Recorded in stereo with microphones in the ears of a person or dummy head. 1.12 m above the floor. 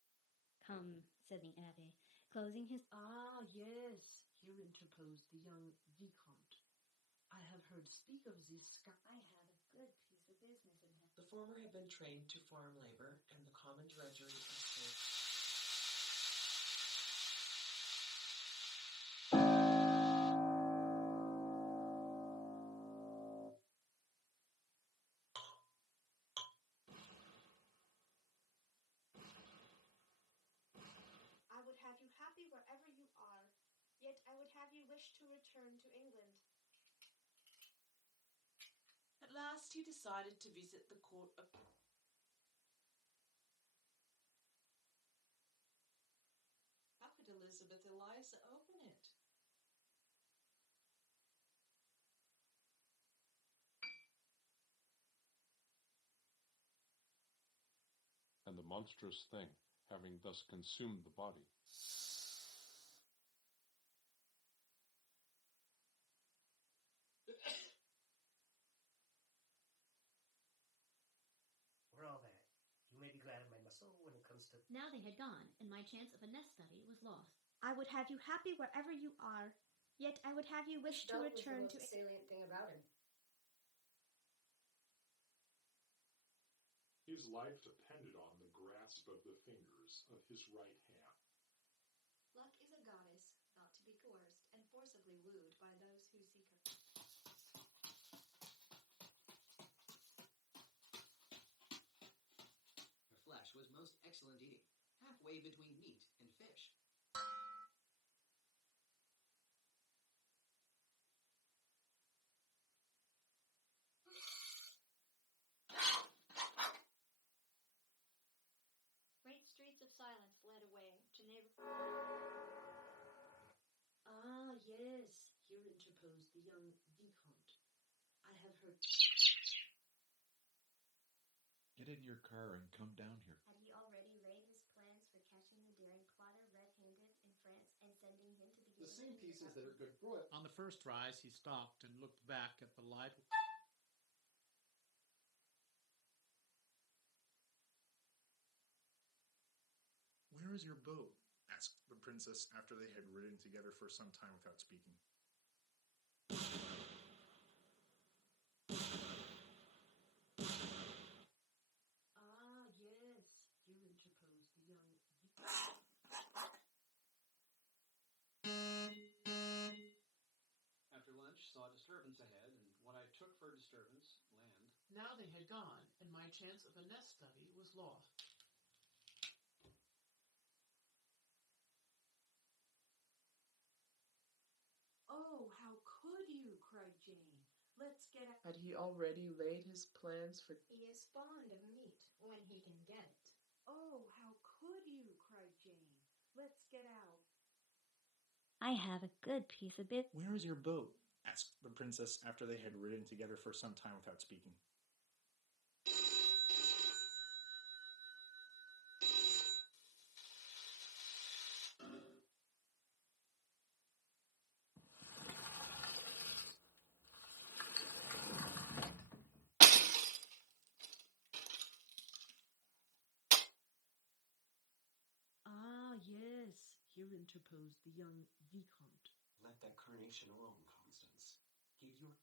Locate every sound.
0.6 s a woman speaking: 35° left (ahead or behind), 0.6 m
2.9 s a woman speaking: 5° left (ahead or behind), 4.5 m
9.0 s a woman speaking: 20° left (ahead or behind), 5.5 m
11.2 s a woman speaking: 25° right (ahead or behind), 4.5 m
13.9 s keys jangling: 5° right (ahead or behind), 4.5 m
19.3 s a piano: 20° left (ahead or behind), 1.0 m
25.4 s a clink: 35° right (ahead or behind), 2.5 m
26.9 s an explosion: 40° right (ahead or behind), 1.7 m
31.5 s a woman speaking: 40° left (ahead or behind), 3 m
36.7 s a camera shutter: 10° right (ahead or behind), 5 m
39.2 s a woman speaking: 5° right (ahead or behind), 2.5 m
41.5 s tapping: 85° right, 2.5 m
47.0 s a woman speaking: 30° right (ahead or behind), 3 m
53.8 s a piano: 10° left (ahead or behind), 0.9 m
58.5 s a man speaking: 25° left (ahead or behind), 0.6 m
61.7 s a whoosh: 25° right (ahead or behind), 2.5 m
67.3 s a sneeze: 45° left (ahead or behind), 3 m
71.9 s a man speaking: 15° right (ahead or behind), 5.5 m
74.7 s a woman speaking: 50° right (ahead or behind), 0.7 m
77.6 s a woman speaking: 45° right (ahead or behind), 0.5 m
80.9 s a woman speaking: 75° right (ahead or behind), 4.5 m
87.1 s a man speaking: 10° left (ahead or behind), 2.5 m
92.3 s a woman speaking: 70° right (ahead or behind), 3 m
96.7 s running footsteps: 30° right (ahead or behind), 1.7 m; by 102.9 s 30° left (ahead or behind), 5 m
103.1 s a man speaking: 60° left (ahead or behind), 2.5 m
107.1 s dishes clattering: 75° right (ahead or behind), 3 m
114.0 s breathing: centre (ahead or behind), 2 m
115.7 s writing: 5° right (ahead or behind), 6 m
119.2 s a woman speaking: 5° left (ahead or behind), 3 m
121.6 s a bell: 15° left (ahead or behind), 0.7 m
124.0 s a woman speaking: 5° right (ahead or behind), 3 m
128.8 s a bird: 20° right (ahead or behind), 0.9 m
131.8 s a man speaking: 25° right (ahead or behind), 0.6 m
133.5 s a woman speaking: 75° right (ahead or behind), 3 m
138.8 s a man speaking: 70° right (ahead or behind), 2 m
140.3 s a man speaking: 45° right (ahead or behind), 0.6 m
143.3 s a flute: centre (ahead or behind), 5 m
150.3 s a man speaking: 50° right (ahead or behind), 0.8 m
156.3 s an explosion: 30° right (ahead or behind), 0.9 m
162.2 s a woman speaking: 10° right (ahead or behind), 4.5 m
165.4 s writing: 15° right (ahead or behind), 1.1 m
168.4 s an alarm: 45° left (ahead or behind), 3.5 m
170.9 s a man speaking: 25° right (ahead or behind), 1.5 m
174.9 s a woman speaking: 20° right (ahead or behind), 4.5 m
178.2 s a crack: 25° right (ahead or behind), 2 m
179.6 s a cupboard door: 30° left (ahead or behind), 3 m
185.1 s a woman speaking: 70° right (ahead or behind), 2.0 m
188.4 s a woman speaking: 20° right (ahead or behind), 1.4 m
190.7 s a woman speaking: 45° right (ahead or behind), 3.5 m
193.7 s a woman speaking: 40° right (ahead or behind), 1.5 m
198.6 s a woman speaking: 5° left (ahead or behind), 0.5 m
200.1 s a man speaking: 25° right (ahead or behind), 0.7 m
205.8 s a phone ringing: 40° right (ahead or behind), 1.0 m
209.7 s keys jangling: 40° left (ahead or behind), 3 m
211.8 s hammering: 5° left (ahead or behind), 3.5 m
214.8 s a sliding door: 10° left (ahead or behind), 1.4 m
219.6 s breaking glass: 40° right (ahead or behind), 0.6 m
225.4 s a woman speaking: 55° left (ahead or behind), 0.5 m
229.4 s a woman speaking: 80° right, 4 m